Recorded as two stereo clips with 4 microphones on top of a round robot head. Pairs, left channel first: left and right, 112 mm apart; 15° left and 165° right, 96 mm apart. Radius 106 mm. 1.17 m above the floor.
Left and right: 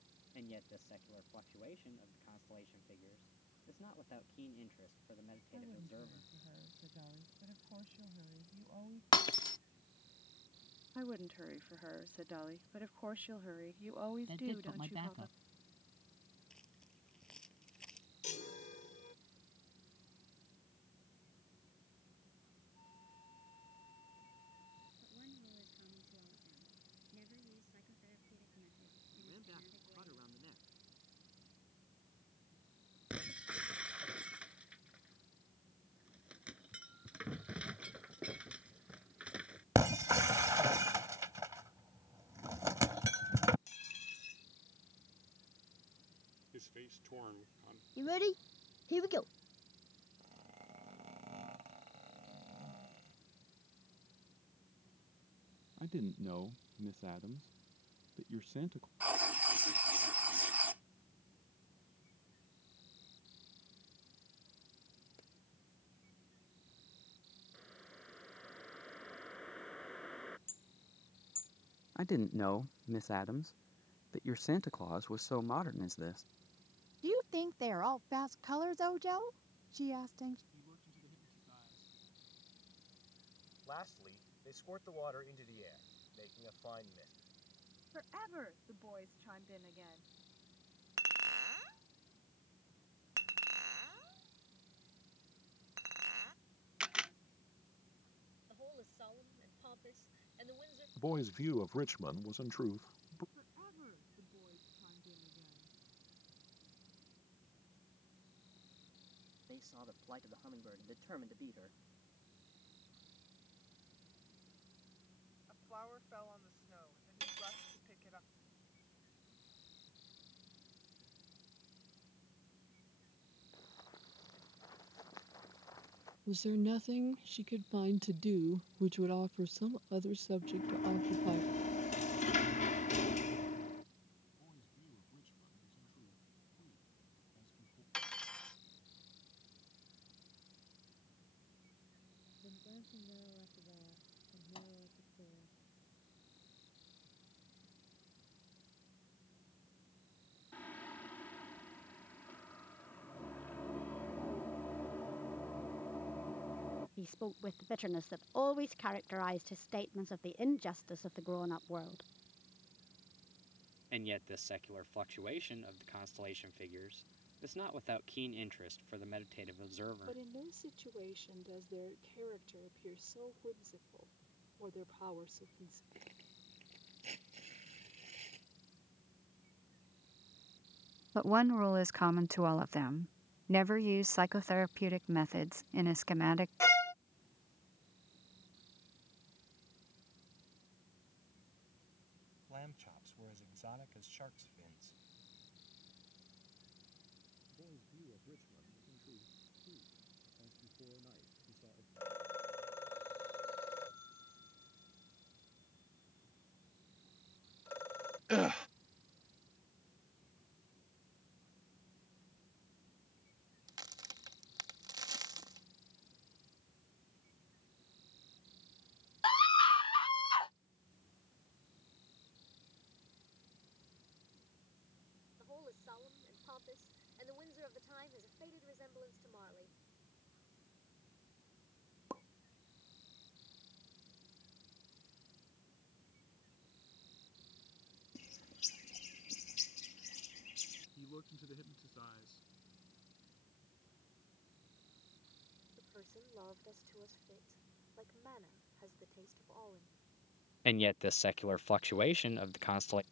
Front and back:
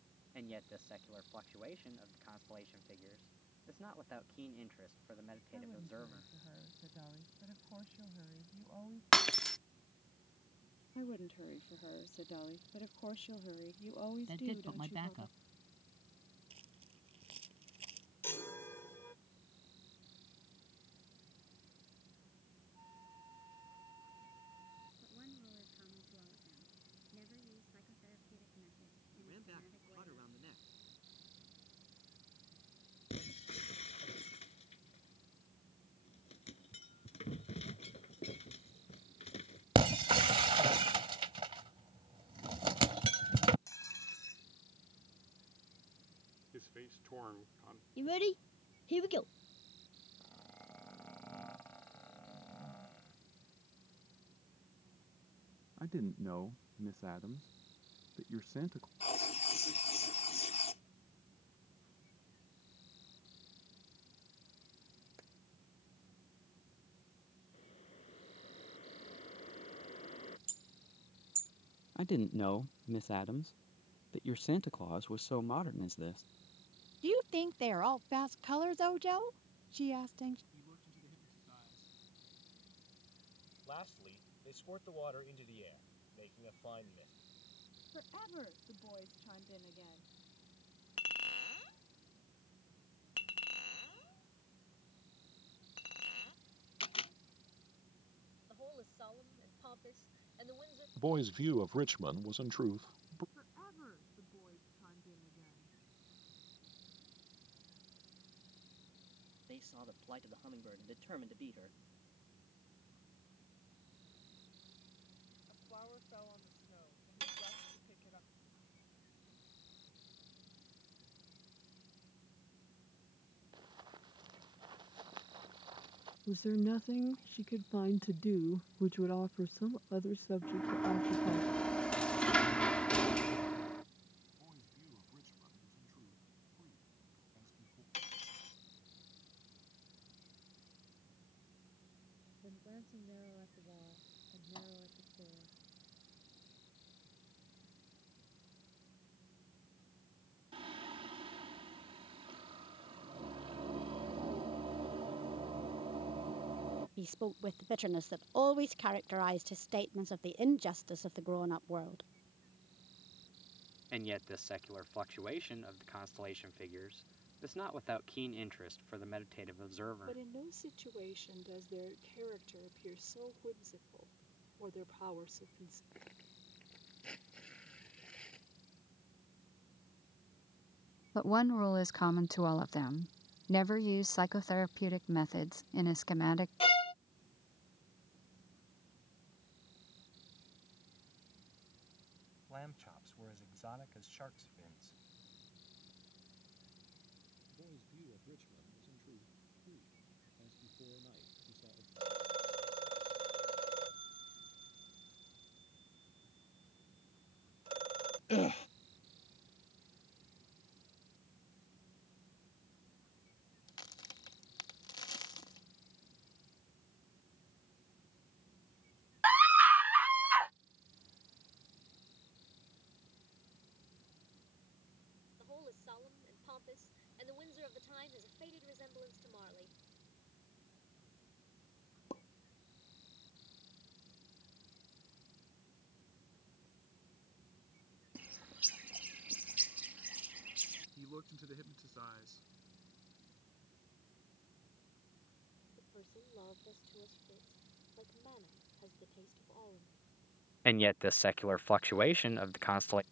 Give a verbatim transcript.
And yet, this secular fluctuation of the constellation figures is not without keen interest for the meditative "Hurry, observer. Mister Hurry," said Dolly. "But of course you'll hurry. You always..." "I wouldn't hurry for her," said Dolly. "But of course you'll hurry. You always do, don't you, Papa?" That did put my back up. But one rule is common to all of them. Never use psychotherapeutic methods in a dramatic way. Ran back, caught around the neck. His face torn. On. You ready? Here we go. I didn't know, Miss Adams, that your Santa Claus... I didn't know, Miss Adams, that your Santa Claus was so modern as this. "Do you think they are all fast colors, Ojo?" she asked anxiously. He looked into the hypnotist's eyes. Lastly, they squirt the water into the air, making a fine mist. "Forever," the boys chimed in again. The whole is solemn and pompous, and the winds are... The boys' view of Richmond was in truth... "Forever," the boys chimed in again. They saw the plight of the hummingbird and determined to beat her. A flower fell on the snow, and he rushed to pick it up. Was there nothing she could find to do which would offer some other subject to occupy? Boy's view of Richmond was in truth crude, as before. Then glancing narrow at the wall and narrow at the floor. He spoke with the bitterness that always characterized his statements of the injustice of the grown-up world. And yet this secular fluctuation of the constellation figures is not without keen interest for the meditative observer. But in no situation does their character appear so whimsical, or their power so concealed. But one rule is common to all of them. Never use psychotherapeutic methods in a schematic... Lamb chops were as exotic as shark's fins. The boy's view of Richmond was in truth crude, as before a night he saw a... The whole is solemn and pompous, and the Windsor of the time has a faded resemblance to Marley. He looked into the hypnotist's eyes. The person loved as to us fit, like manna has the taste of alum. And yet this secular fluctuation of the constellation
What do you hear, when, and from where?
0.3 s a man speaking: 115° left
5.5 s a woman speaking: 80° right
9.1 s breaking glass: 95° left
10.9 s a woman speaking: 15° right
14.3 s a man speaking: 135° right
16.5 s keys jangling: 175° left
18.2 s a chime: 80° left
22.8 s a flute: 140° left
25.0 s a woman speaking: 90° right
29.2 s a man speaking: 140° right
33.1 s breaking glass: 10° right
39.8 s breaking glass: 155° right
43.7 s dishes clattering: 70° left
46.5 s a man speaking: 90° right
48.0 s a child speaking: 25° left
50.2 s a zipper: 65° right
55.8 s a man speaking: 105° right
59.0 s writing: 15° right
65.2 s chopping: 135° left
67.5 s a whoosh: 5° left
70.5 s hammering: 165° left
72.0 s a man speaking: 25° left
77.0 s a woman speaking: 150° right
80.5 s a man speaking: 135° right
83.7 s a man speaking: 30° left
87.9 s a woman speaking: 20° right
91.0 s a clink: 30° right
96.8 s a camera shutter: 10° right
98.5 s a woman speaking: 115° right
101.0 s a man speaking: 155° left
103.3 s a woman speaking: 70° right
109.5 s a man speaking: 150° right
115.5 s a woman speaking: 10° right
117.2 s cutlery clinking: 130° right
123.5 s running footsteps: 150° left; by 126.2 s 155° left
126.3 s a woman speaking: 60° right
130.4 s a sliding door: 95° left
134.3 s a man speaking: 135° left
137.9 s cutlery clinking: 5° left
142.4 s a woman speaking: 145° left
144.6 s a microwave: 50° left
150.5 s singing: 165° left
157.0 s a woman speaking: 170° left
163.9 s a man speaking: 85° right
170.0 s a woman speaking: 140° right
175.9 s tearing paper: 70° right
181.2 s a woman speaking: 25° right
186.6 s a violin: 25° left
192.5 s a man speaking: 80° right
197.5 s a man speaking: 160° right
202.0 s a phone ringing: 165° left
208.3 s a gasp: 10° right
213.7 s a crack: 35° right
219.2 s a scream: 120° left
225.4 s a woman speaking: 160° right
232.1 s a pop: 20° right
238.2 s a bird: 120° left
241.0 s a man speaking: 140° left
245.8 s a woman speaking: 25° right
250.7 s a man speaking: 85° left